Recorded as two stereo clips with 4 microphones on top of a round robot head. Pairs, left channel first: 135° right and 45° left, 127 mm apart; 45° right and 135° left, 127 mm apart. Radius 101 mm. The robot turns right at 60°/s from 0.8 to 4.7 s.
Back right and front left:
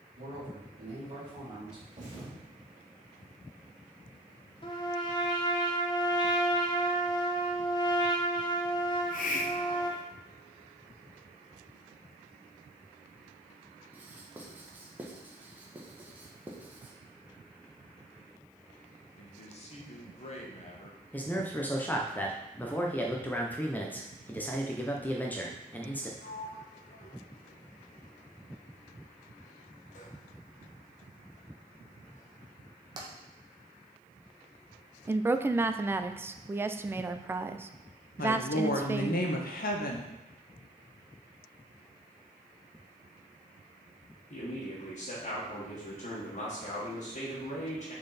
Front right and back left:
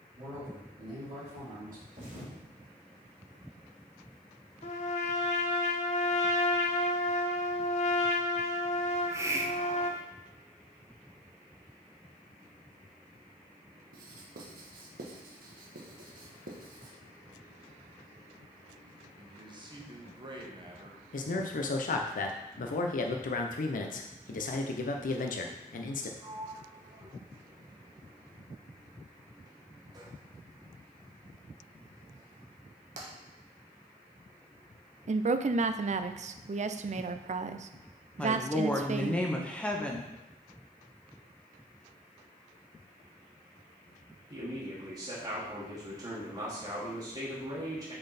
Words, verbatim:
Moreover, the name waarvan His nerves were so shocked that, before he had looked around three minutes, he decided to give up the adventure an instant. In broken mathematics, we estimate our prize. My Vast Lord, in, in the name of heaven. He immediately set out on his return to Moscow in a state of rage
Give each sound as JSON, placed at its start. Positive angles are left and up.
{"t": 0.2, "sound": "a man speaking", "azimuth_deg": 70, "distance_m": 3.5}
{"t": 1.9, "sound": "a thud", "azimuth_deg": 95, "distance_m": 2.0}
{"t": 4.6, "sound": "a trumpet", "azimuth_deg": -80, "distance_m": 0.7}
{"t": 8.9, "sound": "a hiss", "azimuth_deg": -155, "distance_m": 0.7}
{"t": 13.9, "sound": "writing", "azimuth_deg": 120, "distance_m": 1.0}
{"t": 19.2, "sound": "a man speaking", "azimuth_deg": -170, "distance_m": 1.3}
{"t": 21.1, "sound": "a man speaking", "azimuth_deg": -60, "distance_m": 0.6}
{"t": 26.2, "sound": "a sliding door", "azimuth_deg": -165, "distance_m": 0.7}
{"t": 33.0, "sound": "tapping", "azimuth_deg": 105, "distance_m": 1.1}
{"t": 35.1, "sound": "a woman speaking", "azimuth_deg": 115, "distance_m": 0.5}
{"t": 38.2, "sound": "a woman speaking", "azimuth_deg": -125, "distance_m": 0.9}
{"t": 44.3, "sound": "a man speaking", "azimuth_deg": -170, "distance_m": 1.5}